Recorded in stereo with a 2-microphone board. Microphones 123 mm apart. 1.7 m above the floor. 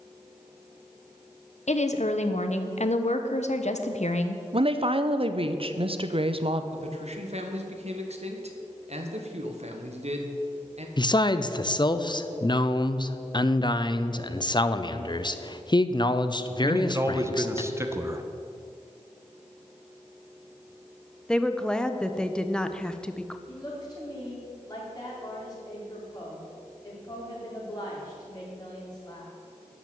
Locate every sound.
1.7 s a woman speaking: 65° left (ahead or behind), 1.0 m
4.5 s a woman speaking: 50° right (ahead or behind), 0.7 m
6.7 s a man speaking: 60° right (ahead or behind), 1.6 m
11.0 s a man speaking: 35° left (ahead or behind), 0.6 m
16.6 s a man speaking: 20° right (ahead or behind), 0.9 m
21.3 s a woman speaking: 5° left (ahead or behind), 0.6 m
23.5 s a woman speaking: 30° left (ahead or behind), 4.5 m